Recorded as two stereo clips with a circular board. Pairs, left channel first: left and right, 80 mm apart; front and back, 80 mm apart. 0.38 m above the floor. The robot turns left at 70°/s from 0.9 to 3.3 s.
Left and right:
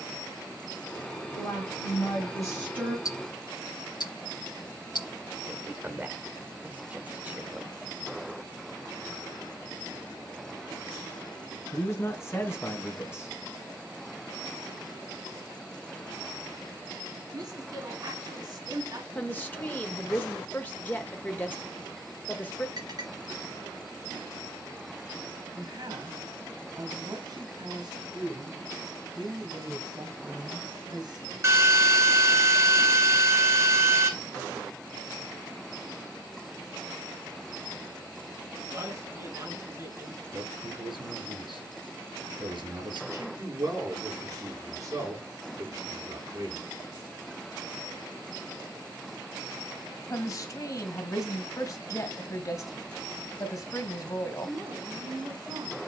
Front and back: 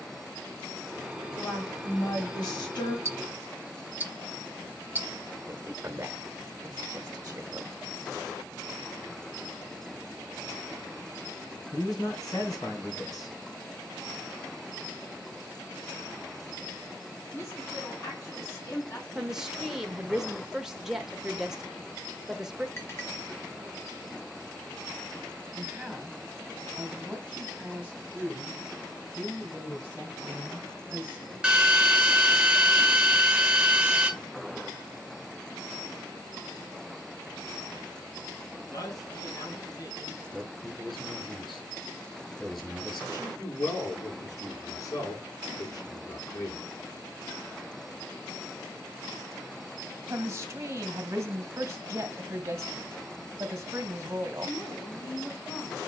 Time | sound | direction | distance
1.3 | a woman speaking | 85° left | 5 m
3.0 | ticking | 130° left | 1.5 m
5.5 | a woman speaking | 145° right | 1.2 m
11.7 | a man speaking | 35° left | 2.5 m
17.3 | a woman speaking | 55° right | 5 m
19.1 | a woman speaking | 105° left | 0.8 m
22.8 | a clink | 55° right | 3.5 m
25.5 | a woman speaking | 90° right | 2.5 m
31.4 | a drill | 105° right | 1.6 m
38.7 | a man speaking | 35° right | 4 m
40.3 | a man speaking | 85° right | 4.5 m
43.1 | a man speaking | 40° right | 5 m
50.1 | a woman speaking | 130° left | 1.9 m
54.5 | a woman speaking | 70° right | 4.5 m